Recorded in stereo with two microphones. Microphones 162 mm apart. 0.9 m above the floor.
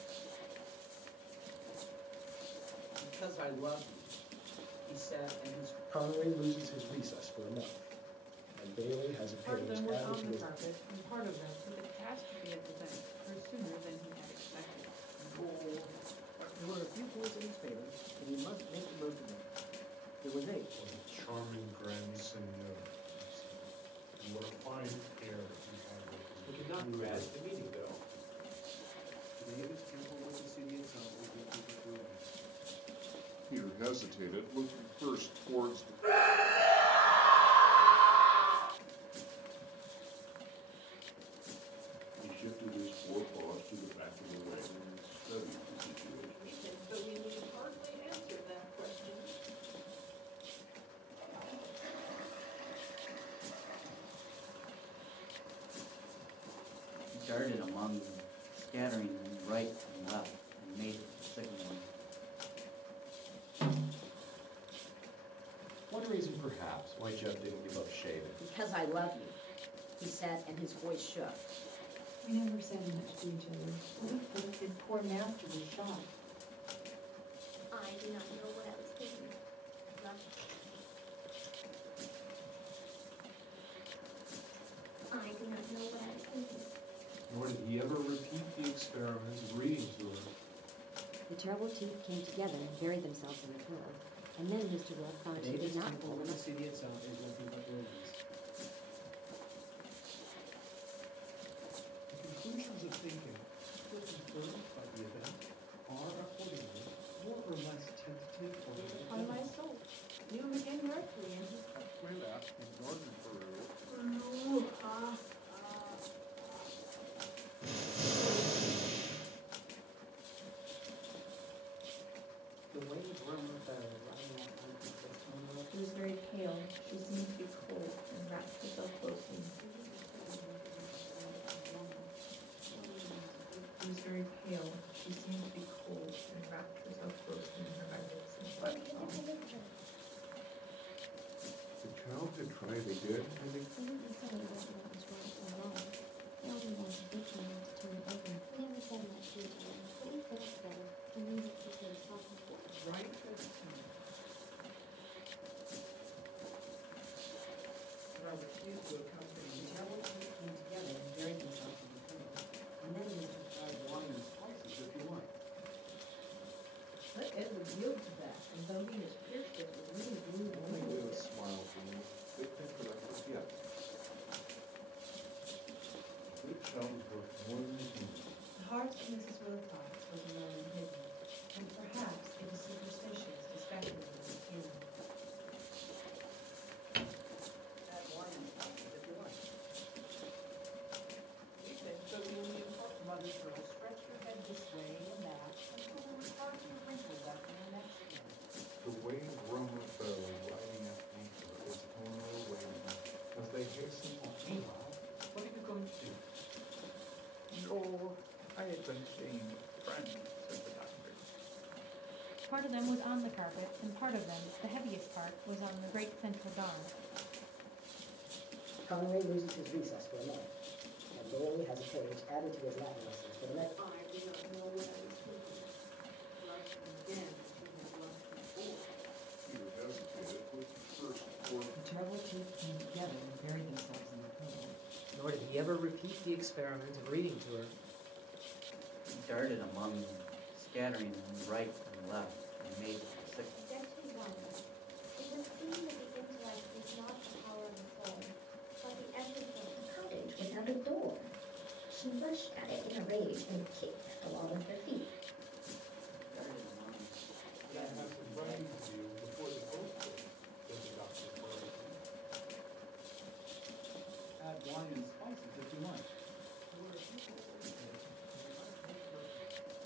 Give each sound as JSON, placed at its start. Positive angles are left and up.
{"t": 3.0, "sound": "a woman speaking", "side_deg": 35, "distance_m": 1.5}
{"t": 5.9, "sound": "a man speaking", "side_deg": 0, "distance_m": 0.9}
{"t": 9.4, "sound": "a woman speaking", "side_deg": 60, "distance_m": 2.0}
{"t": 11.7, "sound": "a woman speaking", "side_deg": -15, "distance_m": 1.0}
{"t": 15.2, "sound": "a man speaking", "side_deg": 40, "distance_m": 1.1}
{"t": 16.6, "sound": "a man speaking", "side_deg": 15, "distance_m": 0.7}
{"t": 20.8, "sound": "a man speaking", "side_deg": 0, "distance_m": 1.4}
{"t": 26.5, "sound": "a man speaking", "side_deg": -40, "distance_m": 1.6}
{"t": 29.4, "sound": "a man speaking", "side_deg": 0, "distance_m": 1.7}
{"t": 33.5, "sound": "a man speaking", "side_deg": -25, "distance_m": 0.7}
{"t": 36.0, "sound": "a scream", "side_deg": 40, "distance_m": 3.0}
{"t": 42.2, "sound": "a man speaking", "side_deg": 40, "distance_m": 0.9}
{"t": 46.4, "sound": "a woman speaking", "side_deg": -30, "distance_m": 2.0}
{"t": 51.1, "sound": "a toilet flushing", "side_deg": -60, "distance_m": 1.1}
{"t": 57.1, "sound": "a man speaking", "side_deg": 15, "distance_m": 0.9}
{"t": 63.6, "sound": "a snare drum", "side_deg": -45, "distance_m": 1.6}
{"t": 65.9, "sound": "a man speaking", "side_deg": 25, "distance_m": 1.4}
{"t": 68.4, "sound": "a woman speaking", "side_deg": -5, "distance_m": 0.8}
{"t": 72.2, "sound": "a woman speaking", "side_deg": 65, "distance_m": 2.5}
{"t": 74.6, "sound": "a woman speaking", "side_deg": 55, "distance_m": 1.9}
{"t": 77.7, "sound": "a woman speaking", "side_deg": 0, "distance_m": 1.3}
{"t": 80.4, "sound": "chewing", "side_deg": 50, "distance_m": 1.2}
{"t": 85.1, "sound": "a woman speaking", "side_deg": 55, "distance_m": 3.0}
{"t": 87.3, "sound": "a man speaking", "side_deg": -30, "distance_m": 1.5}
{"t": 91.3, "sound": "a woman speaking", "side_deg": -30, "distance_m": 0.6}
{"t": 95.3, "sound": "a man speaking", "side_deg": 60, "distance_m": 1.1}
{"t": 102.1, "sound": "a man speaking", "side_deg": 55, "distance_m": 1.1}
{"t": 108.8, "sound": "a woman speaking", "side_deg": 5, "distance_m": 0.8}
{"t": 111.7, "sound": "a man speaking", "side_deg": 25, "distance_m": 0.5}
{"t": 113.9, "sound": "laughter", "side_deg": -25, "distance_m": 2.0}
{"t": 117.6, "sound": "an explosion", "side_deg": -45, "distance_m": 1.2}
{"t": 122.7, "sound": "a man speaking", "side_deg": -25, "distance_m": 1.5}
{"t": 125.7, "sound": "a woman speaking", "side_deg": 40, "distance_m": 1.7}
{"t": 129.6, "sound": "a woman speaking", "side_deg": 45, "distance_m": 2.0}
{"t": 133.8, "sound": "a woman speaking", "side_deg": 45, "distance_m": 2.5}
{"t": 138.6, "sound": "a woman speaking", "side_deg": -5, "distance_m": 0.7}
{"t": 141.8, "sound": "a man speaking", "side_deg": 15, "distance_m": 0.8}
{"t": 143.8, "sound": "a woman speaking", "side_deg": 25, "distance_m": 0.6}
{"t": 148.5, "sound": "a woman speaking", "side_deg": 30, "distance_m": 1.0}
{"t": 152.5, "sound": "a woman speaking", "side_deg": 75, "distance_m": 1.1}
{"t": 158.2, "sound": "a woman speaking", "side_deg": 25, "distance_m": 2.0}
{"t": 159.6, "sound": "a woman speaking", "side_deg": -5, "distance_m": 1.7}
{"t": 163.6, "sound": "a man speaking", "side_deg": 0, "distance_m": 1.8}
{"t": 167.1, "sound": "a woman speaking", "side_deg": -25, "distance_m": 1.2}
{"t": 170.5, "sound": "a man speaking", "side_deg": -20, "distance_m": 1.0}
{"t": 176.3, "sound": "a man speaking", "side_deg": 35, "distance_m": 1.5}
{"t": 178.6, "sound": "a woman speaking", "side_deg": 55, "distance_m": 2.5}
{"t": 183.8, "sound": "a drawer", "side_deg": -75, "distance_m": 0.5}
{"t": 187.9, "sound": "a man speaking", "side_deg": 0, "distance_m": 1.4}
{"t": 191.6, "sound": "a woman speaking", "side_deg": 30, "distance_m": 3.0}
{"t": 193.0, "sound": "a woman speaking", "side_deg": -40, "distance_m": 2.0}
{"t": 198.8, "sound": "a man speaking", "side_deg": -30, "distance_m": 2.0}
{"t": 204.4, "sound": "a man speaking", "side_deg": 35, "distance_m": 1.7}
{"t": 207.5, "sound": "a man speaking", "side_deg": 20, "distance_m": 0.8}
{"t": 212.5, "sound": "a woman speaking", "side_deg": -45, "distance_m": 0.6}
{"t": 218.9, "sound": "a man speaking", "side_deg": 30, "distance_m": 2.5}
{"t": 223.8, "sound": "a woman speaking", "side_deg": -50, "distance_m": 2.0}
{"t": 229.5, "sound": "a man speaking", "side_deg": -35, "distance_m": 2.0}
{"t": 231.8, "sound": "a woman speaking", "side_deg": -40, "distance_m": 0.9}
{"t": 235.2, "sound": "a man speaking", "side_deg": -20, "distance_m": 0.7}
{"t": 239.1, "sound": "a man speaking", "side_deg": 5, "distance_m": 1.2}
{"t": 243.5, "sound": "a woman speaking", "side_deg": 60, "distance_m": 3.0}
{"t": 249.8, "sound": "a woman speaking", "side_deg": 75, "distance_m": 1.4}
{"t": 256.2, "sound": "a man speaking", "side_deg": -45, "distance_m": 2.0}
{"t": 257.7, "sound": "a man speaking", "side_deg": 30, "distance_m": 3.0}
{"t": 264.4, "sound": "a man speaking", "side_deg": 10, "distance_m": 1.5}
{"t": 266.7, "sound": "a man speaking", "side_deg": -25, "distance_m": 2.5}